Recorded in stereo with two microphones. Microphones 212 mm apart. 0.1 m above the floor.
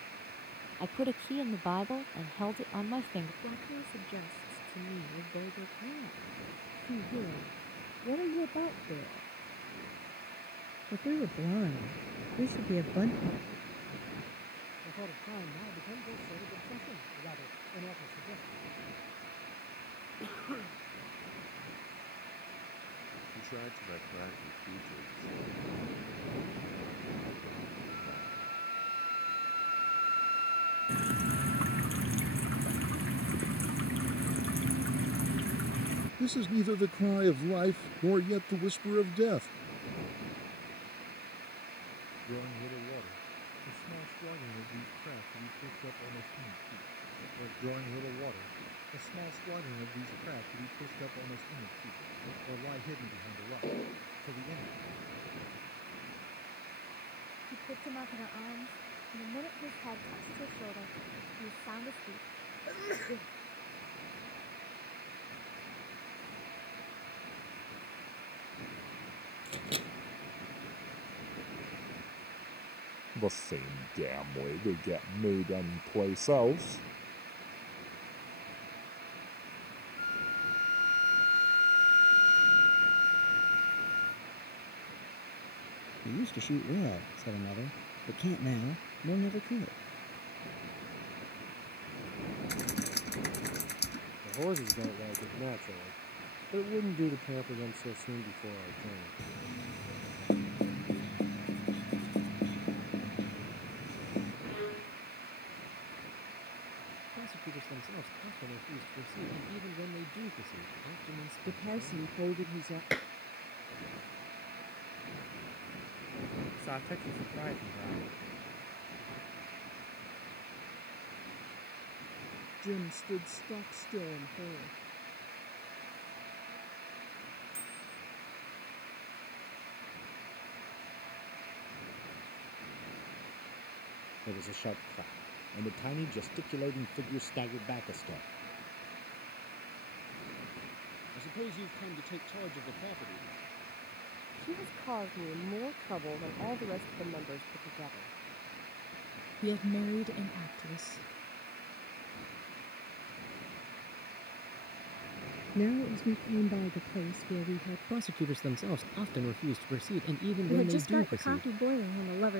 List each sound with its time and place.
0.8 s a woman speaking: 10° right (ahead or behind)
3.4 s a woman speaking: 80° left
5.8 s a woman speaking: 45° left (ahead or behind)
10.9 s a woman speaking: 10° right (ahead or behind)
13.2 s a whoosh: 35° left (ahead or behind)
14.8 s a man speaking: 30° left (ahead or behind)
20.2 s a cough: 5° left (ahead or behind)
23.4 s a man speaking: 60° left (ahead or behind)
27.9 s a flute: 45° left (ahead or behind)
30.9 s dripping: 80° right
36.2 s a man speaking: 25° right (ahead or behind)
42.3 s a man speaking: 75° left (ahead or behind)
47.6 s a man speaking: 60° right (ahead or behind)
53.6 s an explosion: 45° left (ahead or behind)
57.5 s a woman speaking: 10° left (ahead or behind)
62.7 s a sneeze: 65° left (ahead or behind)
69.5 s a microwave: 30° right (ahead or behind)
73.2 s a man speaking: 15° right (ahead or behind)
80.0 s a flute: 35° left (ahead or behind)
86.0 s a man speaking: 55° left (ahead or behind)
92.5 s typing on a keyboard: 50° left (ahead or behind)
94.2 s a man speaking: 25° right (ahead or behind)
99.2 s knocking: 55° left (ahead or behind)
104.4 s a violin: 80° left
107.2 s a man speaking: 70° right (ahead or behind)
111.5 s a woman speaking: 45° right (ahead or behind)
112.9 s dishes clattering: centre (ahead or behind)
116.6 s a man speaking: 10° left (ahead or behind)
122.6 s a woman speaking: 15° left (ahead or behind)
127.5 s a microwave: 75° right (ahead or behind)
134.3 s a man speaking: 45° left (ahead or behind)
141.2 s a man speaking: 65° left (ahead or behind)
144.4 s a woman speaking: 15° right (ahead or behind)
149.4 s a woman speaking: 20° left (ahead or behind)
155.6 s a woman speaking: 40° left (ahead or behind)
157.9 s a man speaking: 20° right (ahead or behind)
160.5 s a woman speaking: 70° right (ahead or behind)